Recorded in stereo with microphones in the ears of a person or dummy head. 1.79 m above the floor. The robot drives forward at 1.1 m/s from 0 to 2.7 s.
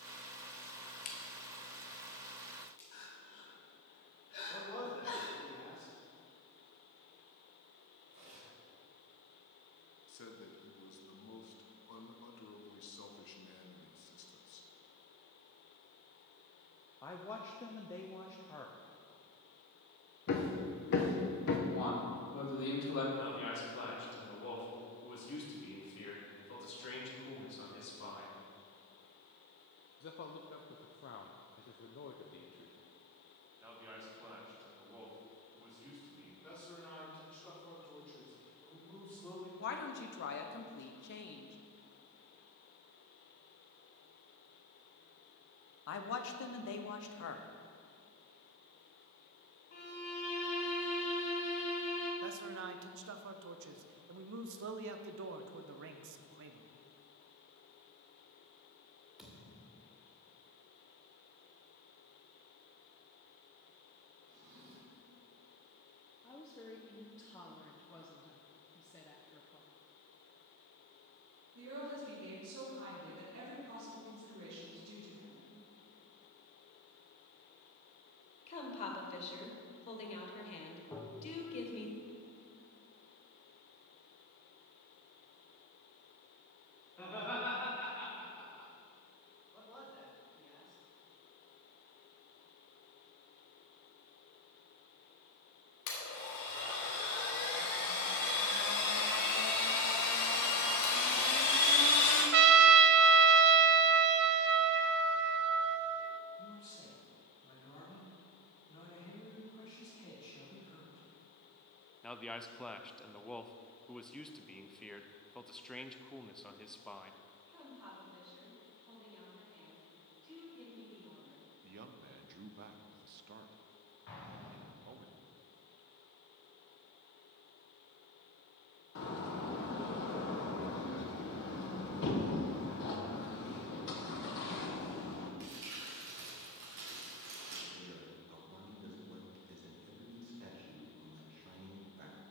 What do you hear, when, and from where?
1.1 s a crack: 45° left (ahead or behind), 1.2 m; by 2.8 s 20° left (ahead or behind), 2.5 m
2.9 s crying: 65° left (ahead or behind), 3.5 m
4.5 s a man speaking: 35° left (ahead or behind), 3 m
8.1 s cutlery clinking: 40° right (ahead or behind), 2.5 m
10.1 s a man speaking: 60° left (ahead or behind), 1.1 m
17.0 s a man speaking: 20° left (ahead or behind), 0.7 m
20.3 s hammering: 55° left (ahead or behind), 1.1 m
21.7 s a man speaking: 80° left, 3.5 m
23.2 s a man speaking: 70° left (ahead or behind), 3 m
30.0 s a man speaking: 55° left (ahead or behind), 0.8 m
33.6 s a man speaking: 15° right (ahead or behind), 2.5 m
36.4 s a man speaking: 10° left (ahead or behind), 4.5 m
39.6 s a woman speaking: 60° left (ahead or behind), 1.1 m
45.9 s a man speaking: 75° left (ahead or behind), 1.0 m
49.7 s a violin: 40° left (ahead or behind), 1.6 m
52.2 s a man speaking: 70° right (ahead or behind), 0.9 m
59.2 s a thud: centre (ahead or behind), 2.0 m
64.3 s a drawer: 55° right (ahead or behind), 2.5 m
66.2 s a woman speaking: 20° left (ahead or behind), 0.9 m
71.5 s a woman speaking: 80° right, 4 m
78.5 s a woman speaking: 35° left (ahead or behind), 2.0 m
80.9 s tapping: 15° left (ahead or behind), 2 m
87.0 s laughter: 15° left (ahead or behind), 3.5 m
89.5 s a man speaking: centre (ahead or behind), 3 m
95.9 s a blender: 70° left (ahead or behind), 4 m
102.3 s a trumpet: 55° right (ahead or behind), 0.7 m
106.4 s a man speaking: 35° left (ahead or behind), 4 m
112.0 s a man speaking: 5° left (ahead or behind), 0.7 m
117.5 s a woman speaking: 15° right (ahead or behind), 4 m
121.6 s a man speaking: 55° right (ahead or behind), 0.7 m
124.1 s an explosion: 60° left (ahead or behind), 3 m
128.9 s a door slam: 60° left (ahead or behind), 1.6 m
135.4 s crumpling: 55° right (ahead or behind), 2 m
137.7 s a man speaking: 50° right (ahead or behind), 2.0 m